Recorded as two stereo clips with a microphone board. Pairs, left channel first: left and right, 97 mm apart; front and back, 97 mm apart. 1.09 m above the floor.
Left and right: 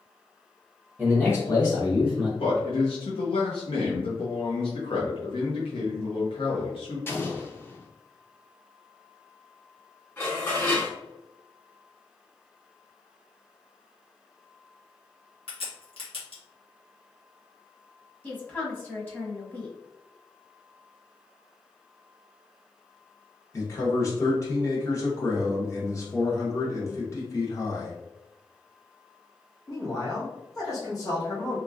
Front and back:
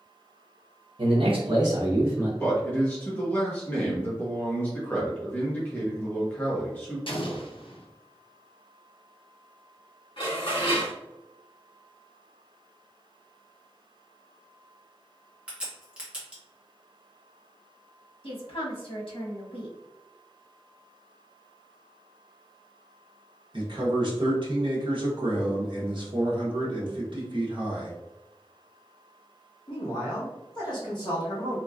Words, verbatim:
In the next place, our youth must. But it is to the last name that belongs the credit of indicating the locality suitable. He has promised to return in a week. It covers thirteen acres of ground and is four hundred fifty feet high. Meanwhile, let us consult her motive.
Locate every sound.
1.0 s a man speaking: 170° right, 0.8 m; by 2.3 s 110° left, 1.9 m
2.4 s a man speaking: 70° left, 1.1 m
7.1 s an explosion: 25° left, 0.7 m
10.2 s dishes clattering: 30° left, 1.8 m
15.5 s a crack: 100° left, 1.4 m
18.2 s a woman speaking: 20° left, 1.3 m
23.5 s a man speaking: 145° left, 1.2 m
29.7 s a man speaking: 40° left, 1.8 m